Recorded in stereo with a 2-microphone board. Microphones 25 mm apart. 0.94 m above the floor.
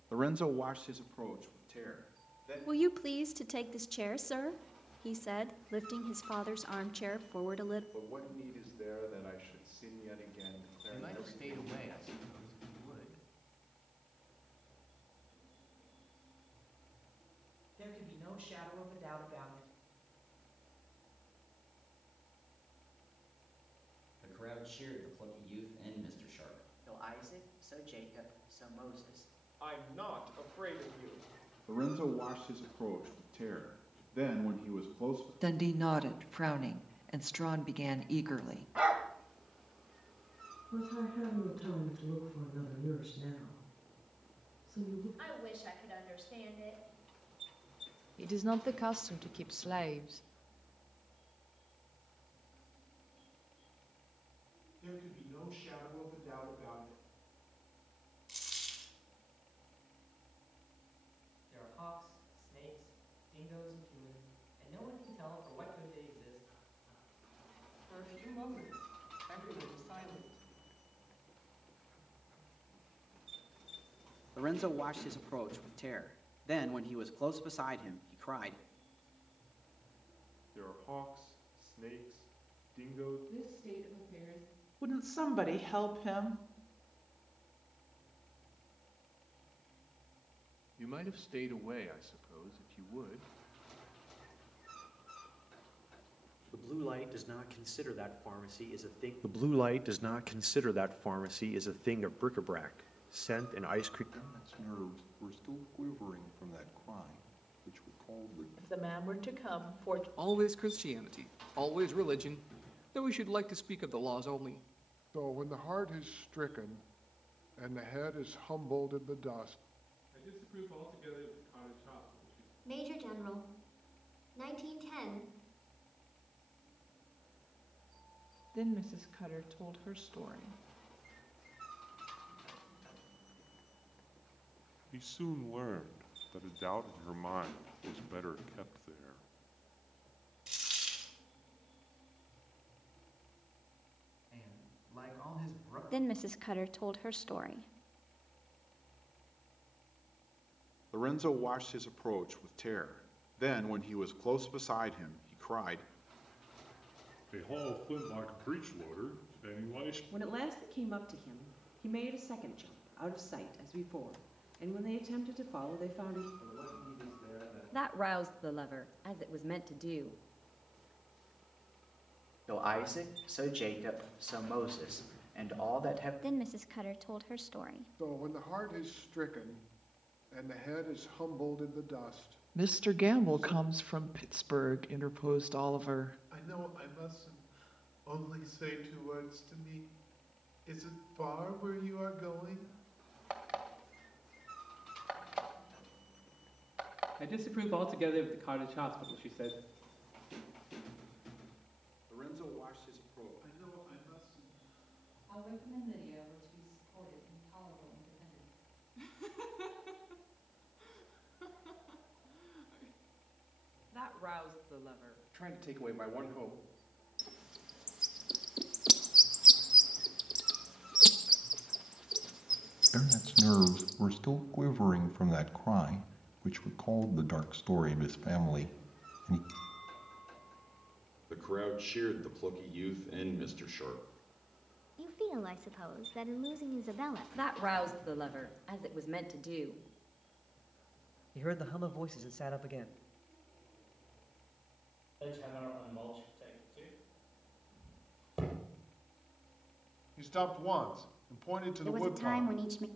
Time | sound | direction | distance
0.1 | a man speaking | 35° right (ahead or behind) | 0.5 m
2.7 | a woman speaking | 15° left (ahead or behind) | 0.6 m
7.9 | a man speaking | 55° right (ahead or behind) | 3 m
10.9 | a man speaking | 15° left (ahead or behind) | 2 m
17.8 | a man speaking | 75° right (ahead or behind) | 4.5 m
24.2 | a man speaking | centre (ahead or behind) | 4 m
26.9 | a man speaking | 40° right (ahead or behind) | 3.5 m
29.6 | a woman speaking | 50° right (ahead or behind) | 3 m
31.7 | a man speaking | 65° right (ahead or behind) | 1.3 m
35.4 | a woman speaking | 15° right (ahead or behind) | 0.9 m
38.8 | a dog barking | 65° right (ahead or behind) | 1.5 m
40.7 | a woman speaking | centre (ahead or behind) | 9.5 m
45.2 | a woman speaking | 55° right (ahead or behind) | 5 m
48.2 | a woman speaking | 30° right (ahead or behind) | 0.6 m
54.8 | a man speaking | 45° right (ahead or behind) | 8.5 m
58.3 | a dropped coin | 10° right (ahead or behind) | 3 m
61.5 | a man speaking | 10° right (ahead or behind) | 6.5 m
67.9 | a woman speaking | 20° right (ahead or behind) | 4.5 m
74.4 | a man speaking | centre (ahead or behind) | 0.8 m
80.5 | a man speaking | 50° right (ahead or behind) | 1.4 m
83.3 | a woman speaking | 50° right (ahead or behind) | 9.5 m
84.8 | a woman speaking | centre (ahead or behind) | 1.2 m
90.8 | a man speaking | 40° right (ahead or behind) | 1.1 m
96.5 | a man speaking | 10° right (ahead or behind) | 1.7 m
99.2 | a man speaking | 35° right (ahead or behind) | 0.5 m
104.1 | a man speaking | 10° right (ahead or behind) | 1.3 m
108.6 | a woman speaking | centre (ahead or behind) | 1.8 m
110.2 | a man speaking | 40° right (ahead or behind) | 0.6 m
115.1 | a man speaking | 65° right (ahead or behind) | 0.6 m
120.1 | a man speaking | 80° right | 9.5 m
122.7 | a woman speaking | centre (ahead or behind) | 3.5 m
128.5 | a woman speaking | 45° right (ahead or behind) | 1.1 m
134.9 | a man speaking | centre (ahead or behind) | 0.6 m
140.5 | a dropped coin | 35° right (ahead or behind) | 2.5 m
144.3 | a man speaking | centre (ahead or behind) | 5 m
145.9 | a woman speaking | 40° left (ahead or behind) | 0.5 m
150.9 | a man speaking | 25° left (ahead or behind) | 0.7 m
157.3 | a man speaking | 20° left (ahead or behind) | 2.5 m
160.1 | a woman speaking | 25° right (ahead or behind) | 1.4 m
166.4 | a man speaking | 30° right (ahead or behind) | 10 m
167.7 | a woman speaking | centre (ahead or behind) | 0.5 m
172.5 | a man speaking | 50° right (ahead or behind) | 2 m
176.2 | a woman speaking | 10° right (ahead or behind) | 0.6 m
178.0 | a man speaking | 35° right (ahead or behind) | 1.6 m
182.6 | a woman speaking | 70° right (ahead or behind) | 0.7 m
186.3 | a man speaking | 45° right (ahead or behind) | 3 m
193.3 | an alarm clock | 75° right (ahead or behind) | 1.8 m
197.2 | a man speaking | 35° right (ahead or behind) | 1.4 m
202.1 | a man speaking | 30° right (ahead or behind) | 3.5 m
203.4 | a man speaking | 45° right (ahead or behind) | 10 m
205.3 | a woman speaking | 35° right (ahead or behind) | 8 m
209.0 | laughter | 15° left (ahead or behind) | 2.5 m
213.9 | a woman speaking | 70° right (ahead or behind) | 1.6 m
215.3 | a man speaking | 60° right (ahead or behind) | 2.5 m
217.2 | a bird | 30° right (ahead or behind) | 0.9 m
222.9 | a man speaking | 40° left (ahead or behind) | 0.9 m
229.5 | a clink | centre (ahead or behind) | 4 m
231.3 | a man speaking | 25° right (ahead or behind) | 2.5 m
235.0 | a woman speaking | 45° right (ahead or behind) | 0.8 m
237.3 | a woman speaking | 25° right (ahead or behind) | 1.5 m
241.3 | a man speaking | 40° left (ahead or behind) | 0.8 m
245.2 | hammering | 20° right (ahead or behind) | 7 m
250.2 | a man speaking | 15° left (ahead or behind) | 1.7 m
251.8 | a woman speaking | 10° right (ahead or behind) | 1.5 m